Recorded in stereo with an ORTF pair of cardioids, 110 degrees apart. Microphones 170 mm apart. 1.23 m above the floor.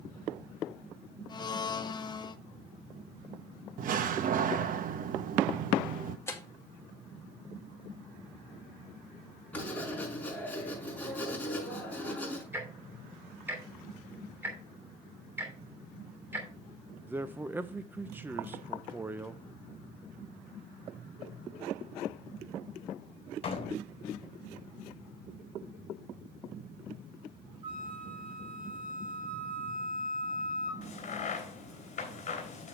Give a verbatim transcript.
Therefore, every creature is corporeal.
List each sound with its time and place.
1.3 s a blender: 25° left, 0.7 m
3.8 s a door slam: 55° right, 1.0 m
6.3 s tearing paper: 15° left, 2.0 m
9.5 s writing: 10° left, 6 m
12.5 s ticking: 15° right, 3 m
17.1 s a man speaking: 10° right, 0.7 m
23.4 s a door slam: 35° left, 4 m
27.6 s a flute: 30° right, 5.5 m
30.8 s a crack: 45° left, 3 m